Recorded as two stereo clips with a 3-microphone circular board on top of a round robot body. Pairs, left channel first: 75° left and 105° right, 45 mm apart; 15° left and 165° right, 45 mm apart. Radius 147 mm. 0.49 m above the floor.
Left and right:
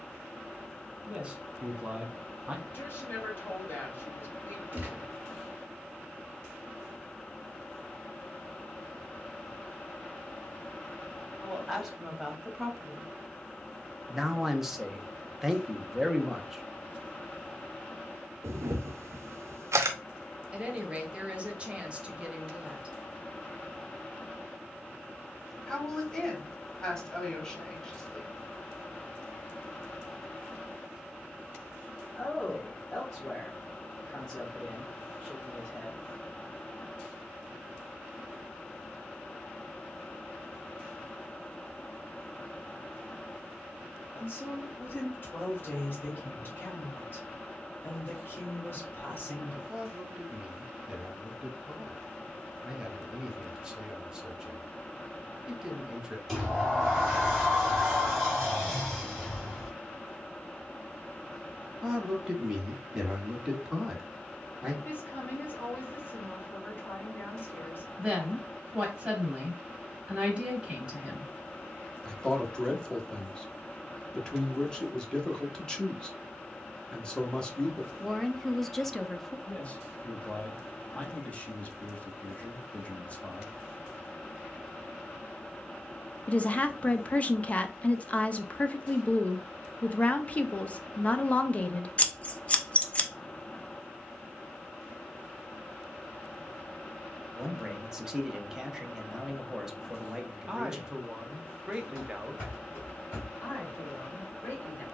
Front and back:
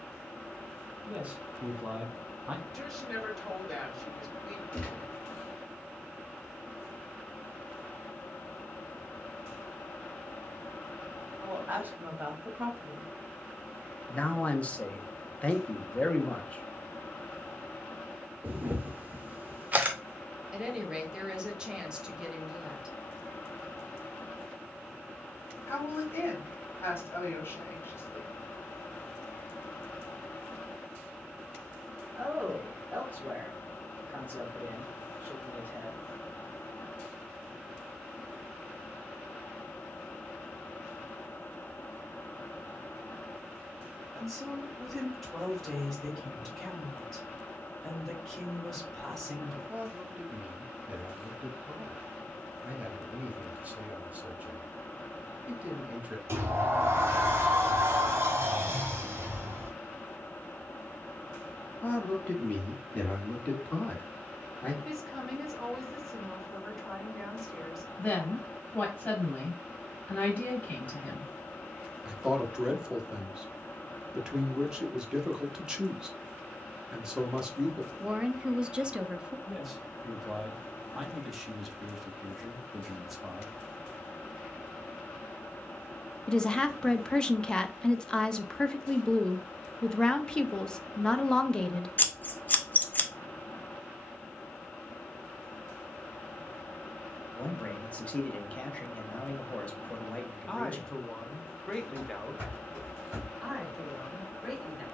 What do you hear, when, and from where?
1.1 s a man speaking: 145° right, 1.4 m
2.7 s a woman speaking: 100° left, 2 m
4.7 s a gunshot: 50° right, 1.1 m
11.4 s a woman speaking: 165° left, 1.4 m
14.1 s a man speaking: 25° right, 0.9 m
18.4 s a camera shutter: 110° right, 0.5 m
20.5 s a woman speaking: 125° right, 1.2 m
25.7 s a woman speaking: straight ahead, 1.7 m
32.1 s a man speaking: 150° left, 1.8 m
44.1 s a woman speaking: 95° left, 1.9 m
49.7 s a man speaking: 170° right, 1.3 m
56.3 s a sliding door: 160° left, 0.6 m
61.8 s a man speaking: 30° right, 1.7 m
64.8 s a woman speaking: 105° left, 2 m
68.0 s a woman speaking: 40° right, 1.4 m
72.0 s a man speaking: 135° left, 1.2 m
78.0 s a woman speaking: 150° left, 0.7 m
79.5 s a man speaking: 110° left, 1.2 m
86.3 s a woman speaking: 65° left, 0.7 m
92.0 s scissors: 30° left, 0.8 m
97.3 s a man speaking: 35° right, 1.1 m
100.5 s a man speaking: 50° right, 0.9 m
102.0 s running footsteps: 145° left, 1.9 m; by 103.3 s 115° left, 1.8 m
103.4 s a man speaking: 100° left, 2.5 m